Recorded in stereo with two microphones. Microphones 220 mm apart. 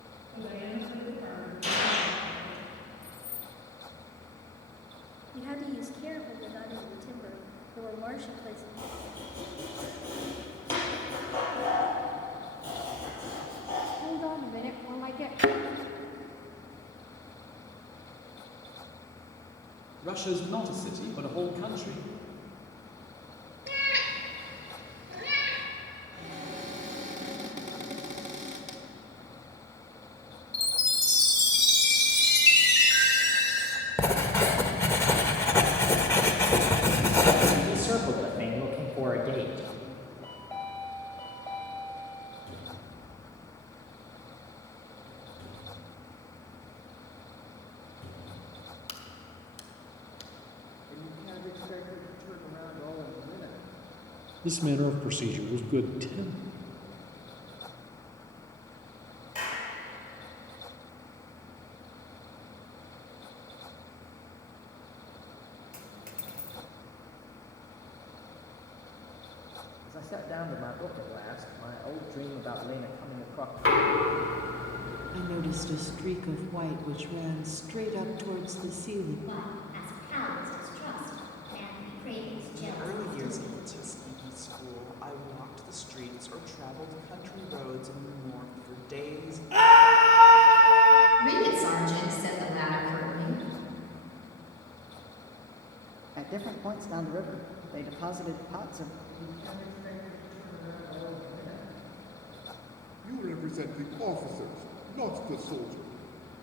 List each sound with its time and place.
0.3 s a woman speaking: 45° right (ahead or behind), 4.5 m
1.6 s a gunshot: 30° right (ahead or behind), 3 m
3.0 s keys jangling: 40° right (ahead or behind), 1.3 m
5.3 s a woman speaking: centre (ahead or behind), 1.3 m
8.8 s chopping: 10° left (ahead or behind), 4.5 m
14.0 s a woman speaking: 15° left (ahead or behind), 0.7 m
15.4 s a thud: 60° right (ahead or behind), 0.7 m
20.0 s a man speaking: 15° left (ahead or behind), 1.2 m
23.7 s a cat meowing: 55° right (ahead or behind), 1.3 m
26.1 s a cupboard door: 30° right (ahead or behind), 1.2 m
30.5 s a chime: 55° left (ahead or behind), 2.5 m
34.0 s writing: 10° left (ahead or behind), 1.1 m
37.7 s a man speaking: 10° right (ahead or behind), 1.1 m
40.2 s a chime: 10° left (ahead or behind), 1.8 m
42.5 s a cupboard door: 85° left, 4 m
48.9 s a crack: 30° left (ahead or behind), 1.0 m
50.9 s a woman speaking: 20° left (ahead or behind), 1.0 m
54.4 s a man speaking: 35° right (ahead or behind), 0.7 m
59.4 s a clap: 35° left (ahead or behind), 3 m
65.7 s a dropped coin: 40° right (ahead or behind), 1.0 m
69.9 s a man speaking: 15° left (ahead or behind), 0.8 m
73.6 s knocking: 70° left (ahead or behind), 2.5 m
75.1 s a woman speaking: 30° right (ahead or behind), 0.9 m
79.3 s a woman speaking: 40° left (ahead or behind), 3 m
82.5 s a woman speaking: centre (ahead or behind), 1.5 m
89.5 s a scream: 30° right (ahead or behind), 0.9 m
91.2 s a woman speaking: 70° left (ahead or behind), 3 m
96.2 s a man speaking: 20° right (ahead or behind), 0.8 m
99.1 s a woman speaking: 70° left (ahead or behind), 2.5 m
103.0 s a man speaking: 45° right (ahead or behind), 1.0 m